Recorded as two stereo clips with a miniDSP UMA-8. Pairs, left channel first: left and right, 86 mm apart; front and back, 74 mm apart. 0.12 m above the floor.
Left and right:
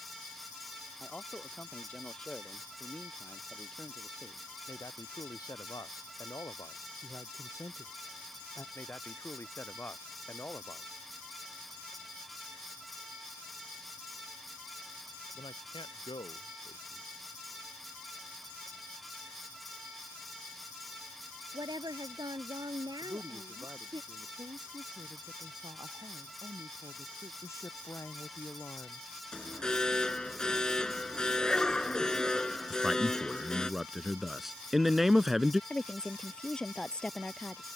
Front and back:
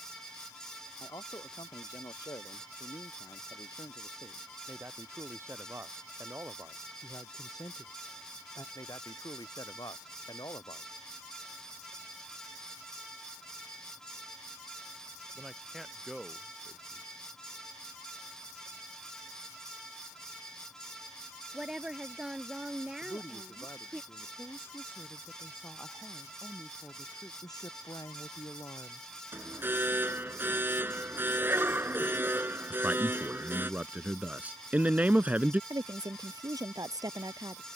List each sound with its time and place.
1.0 s a man speaking: 15° left
4.7 s a man speaking: 130° left
7.0 s a man speaking: 35° left
8.8 s a man speaking: 25° left
15.3 s a man speaking: 100° left
21.5 s a woman speaking: 100° right
23.0 s a man speaking: 40° right
24.4 s a woman speaking: 60° right
27.4 s a woman speaking: 35° left
29.3 s an alarm: 165° left
32.7 s a man speaking: 175° right
35.7 s a woman speaking: 165° left